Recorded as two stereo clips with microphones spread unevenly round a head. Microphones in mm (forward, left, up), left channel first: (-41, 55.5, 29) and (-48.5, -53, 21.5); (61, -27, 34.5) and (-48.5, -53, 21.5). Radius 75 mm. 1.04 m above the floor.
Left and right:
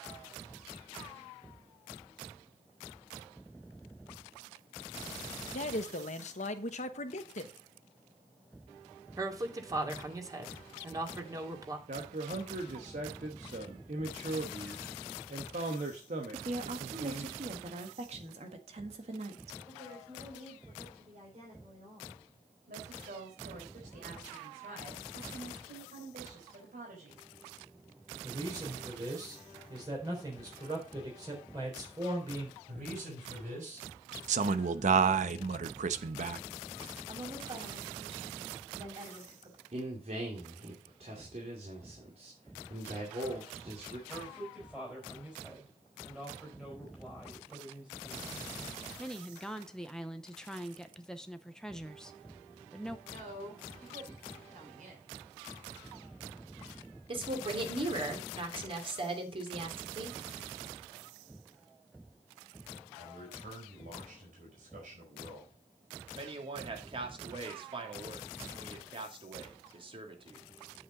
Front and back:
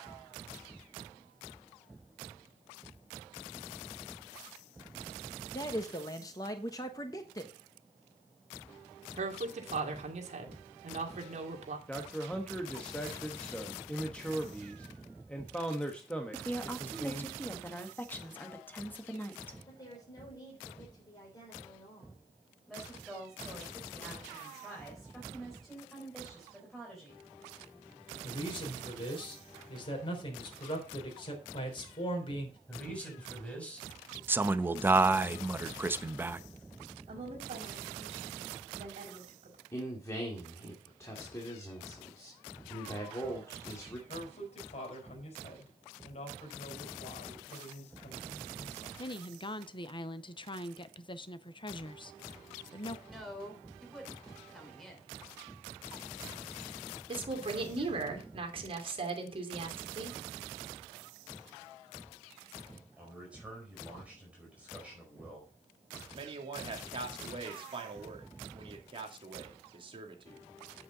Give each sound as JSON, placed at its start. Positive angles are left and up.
{"t": 5.5, "sound": "a man speaking", "azimuth_deg": 80, "distance_m": 1.1}
{"t": 9.2, "sound": "a woman speaking", "azimuth_deg": -150, "distance_m": 2.5}
{"t": 11.9, "sound": "a man speaking", "azimuth_deg": -70, "distance_m": 1.2}
{"t": 16.3, "sound": "a woman speaking", "azimuth_deg": -60, "distance_m": 1.7}
{"t": 19.7, "sound": "a woman speaking", "azimuth_deg": -45, "distance_m": 4.5}
{"t": 22.7, "sound": "a woman speaking", "azimuth_deg": -75, "distance_m": 4.0}
{"t": 28.2, "sound": "a man speaking", "azimuth_deg": -30, "distance_m": 4.0}
{"t": 32.7, "sound": "a man speaking", "azimuth_deg": -65, "distance_m": 7.0}
{"t": 34.3, "sound": "a man speaking", "azimuth_deg": -95, "distance_m": 0.8}
{"t": 37.1, "sound": "a woman speaking", "azimuth_deg": -135, "distance_m": 5.0}
{"t": 39.7, "sound": "a man speaking", "azimuth_deg": -50, "distance_m": 2.5}
{"t": 44.1, "sound": "a woman speaking", "azimuth_deg": -10, "distance_m": 4.5}
{"t": 49.0, "sound": "a woman speaking", "azimuth_deg": 0, "distance_m": 0.8}
{"t": 53.1, "sound": "a woman speaking", "azimuth_deg": -75, "distance_m": 4.5}
{"t": 57.1, "sound": "a woman speaking", "azimuth_deg": -130, "distance_m": 3.0}
{"t": 63.0, "sound": "a man speaking", "azimuth_deg": -85, "distance_m": 4.5}
{"t": 66.1, "sound": "a man speaking", "azimuth_deg": -130, "distance_m": 2.5}